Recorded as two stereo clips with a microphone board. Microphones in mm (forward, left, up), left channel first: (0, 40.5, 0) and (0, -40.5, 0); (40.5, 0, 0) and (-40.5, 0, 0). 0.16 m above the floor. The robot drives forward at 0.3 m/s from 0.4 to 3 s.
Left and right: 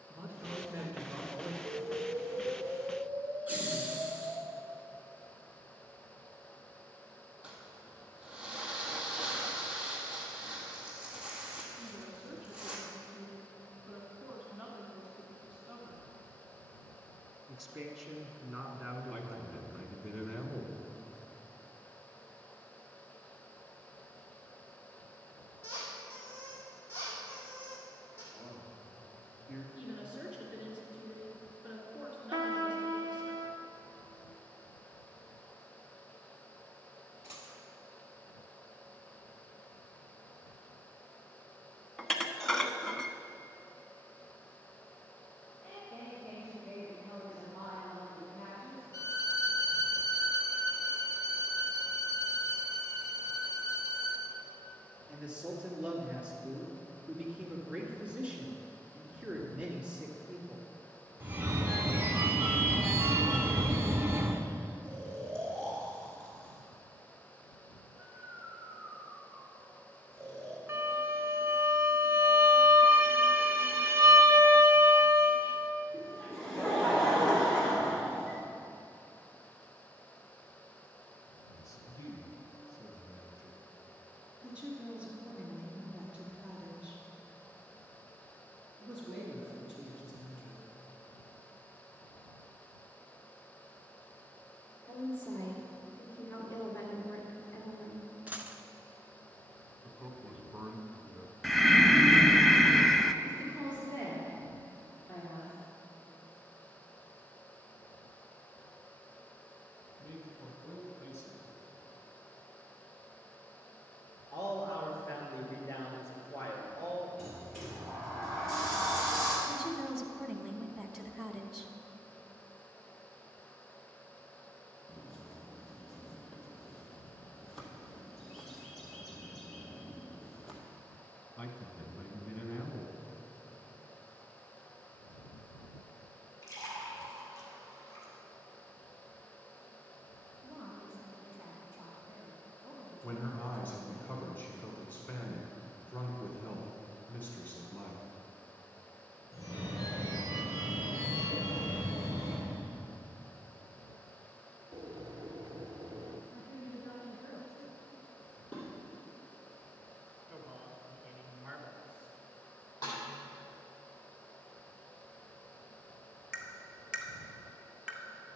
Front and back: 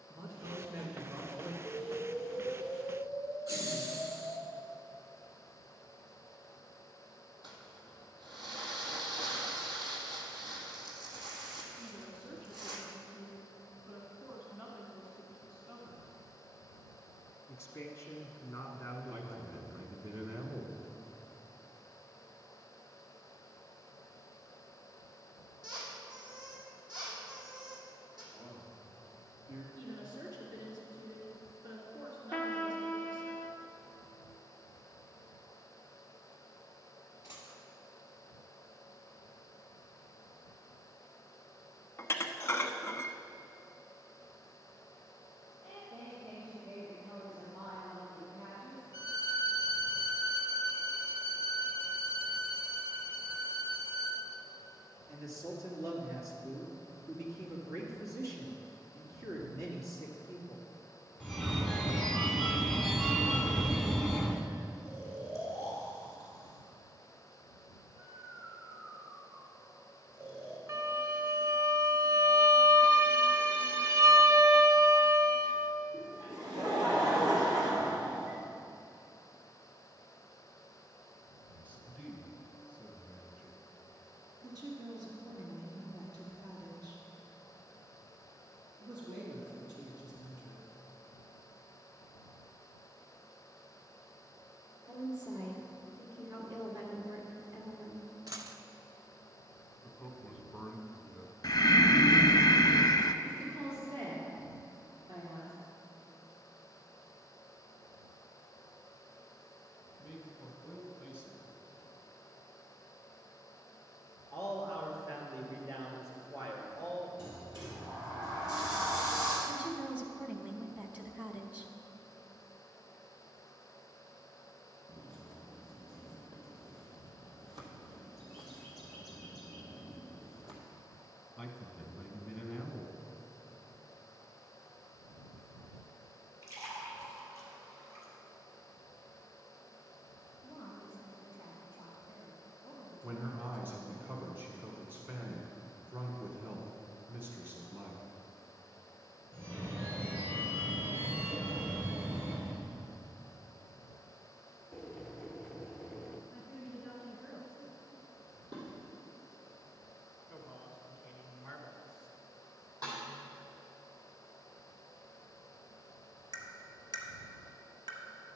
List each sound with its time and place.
0.1 s a man speaking: 140° right, 1.5 m; by 1.6 s 150° right, 1.7 m
1.6 s an explosion: 80° right, 1.5 m; by 4.5 s 105° right, 1.6 m
3.5 s laughter: 150° right, 1.9 m
7.4 s crumpling: 165° right, 2.0 m
11.8 s a woman speaking: 150° right, 1.1 m
17.5 s a man speaking: 20° right, 1.2 m
19.1 s a man speaking: 175° left, 1.2 m
25.6 s a squeak: 155° left, 3 m
28.3 s a man speaking: 175° left, 2.5 m
29.7 s a woman speaking: 160° right, 3 m
32.3 s a trumpet: 70° right, 0.7 m
37.2 s a dropped coin: 140° right, 1.5 m
42.0 s dishes clattering: 10° left, 0.9 m
45.6 s a woman speaking: 175° left, 3 m
48.9 s a violin: 135° left, 2.5 m
55.1 s a man speaking: 160° right, 2 m
61.2 s a phone ringing: 85° right, 0.9 m
64.8 s snoring: 145° right, 2.5 m
70.7 s a violin: 145° right, 0.6 m
75.9 s laughter: 175° left, 2.5 m
81.5 s a man speaking: 115° left, 2.0 m
84.4 s a woman speaking: 160° right, 2.5 m
88.8 s a man speaking: straight behind, 2.5 m
94.9 s a woman speaking: 150° left, 2 m
98.3 s a dropped coin: 155° right, 0.6 m
99.8 s a man speaking: 80° right, 1.0 m
101.4 s breathing: straight ahead, 0.5 m
103.2 s a woman speaking: 155° left, 2.5 m
110.0 s a man speaking: 120° left, 1.4 m
114.3 s a man speaking: 145° left, 2 m
117.2 s a sliding door: 175° left, 4 m
119.5 s a woman speaking: 165° right, 1.0 m
124.9 s a bird: 175° left, 1.8 m
131.4 s a man speaking: 90° left, 1.0 m
136.4 s a splash: 140° left, 2.5 m
140.4 s a woman speaking: 145° right, 3 m
143.0 s a man speaking: 140° left, 1.3 m
149.3 s a phone ringing: 130° left, 1.7 m
154.7 s boiling: 90° right, 0.8 m
156.3 s a woman speaking: 105° left, 1.9 m
158.5 s dishes clattering: 165° left, 3.5 m
160.3 s a man speaking: 120° right, 1.4 m
162.8 s a snare drum: 140° left, 3.5 m
166.3 s tapping: 165° right, 1.0 m